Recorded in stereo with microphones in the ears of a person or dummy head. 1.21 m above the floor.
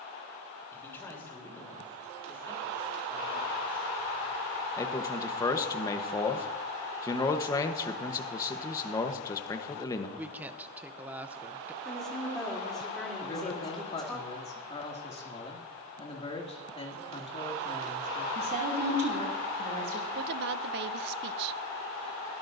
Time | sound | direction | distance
0.7 | a man speaking | 10° left (ahead or behind) | 6 m
4.8 | a man speaking | 20° left (ahead or behind) | 1.0 m
10.2 | a woman speaking | 10° right (ahead or behind) | 0.6 m
11.8 | a woman speaking | 5° left (ahead or behind) | 3 m
13.2 | a man speaking | 30° left (ahead or behind) | 2.5 m
18.4 | a woman speaking | 40° right (ahead or behind) | 2.5 m
20.1 | a woman speaking | 60° right (ahead or behind) | 0.6 m